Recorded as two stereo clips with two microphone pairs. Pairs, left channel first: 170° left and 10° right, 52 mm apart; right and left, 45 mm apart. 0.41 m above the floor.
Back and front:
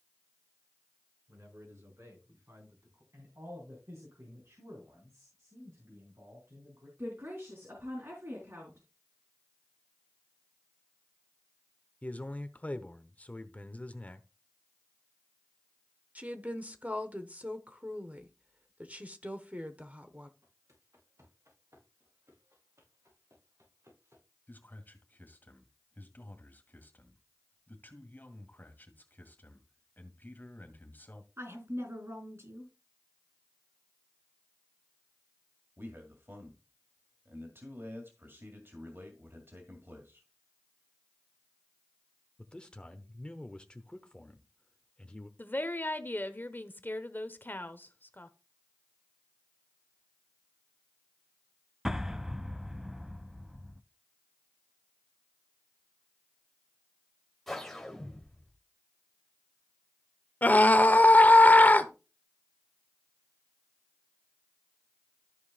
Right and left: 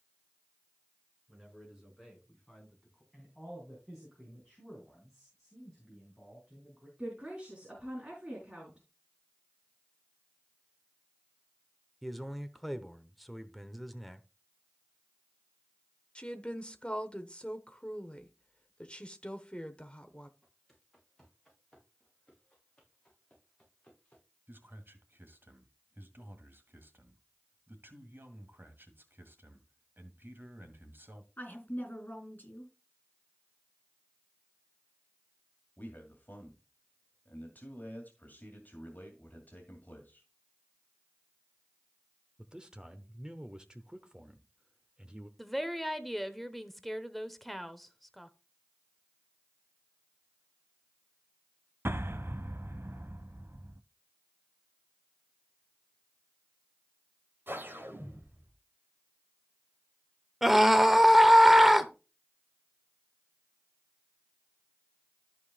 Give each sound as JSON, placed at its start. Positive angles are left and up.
{"t": 1.3, "sound": "a man speaking", "azimuth_deg": 15, "distance_m": 5.0}
{"t": 3.1, "sound": "a man speaking", "azimuth_deg": -5, "distance_m": 4.0}
{"t": 7.0, "sound": "a woman speaking", "azimuth_deg": 20, "distance_m": 3.5}
{"t": 12.0, "sound": "a man speaking", "azimuth_deg": -175, "distance_m": 0.8}
{"t": 16.1, "sound": "a woman speaking", "azimuth_deg": -45, "distance_m": 1.0}
{"t": 20.4, "sound": "footsteps", "azimuth_deg": -5, "distance_m": 5.0}
{"t": 24.5, "sound": "a man speaking", "azimuth_deg": 120, "distance_m": 1.9}
{"t": 31.4, "sound": "a woman speaking", "azimuth_deg": -40, "distance_m": 4.5}
{"t": 35.8, "sound": "a man speaking", "azimuth_deg": -45, "distance_m": 2.0}
{"t": 42.4, "sound": "a man speaking", "azimuth_deg": 130, "distance_m": 0.8}
{"t": 45.4, "sound": "a woman speaking", "azimuth_deg": -175, "distance_m": 0.9}
{"t": 51.9, "sound": "an explosion", "azimuth_deg": 70, "distance_m": 0.5}
{"t": 57.5, "sound": "a whoosh", "azimuth_deg": 85, "distance_m": 1.8}
{"t": 60.4, "sound": "a scream", "azimuth_deg": 170, "distance_m": 0.9}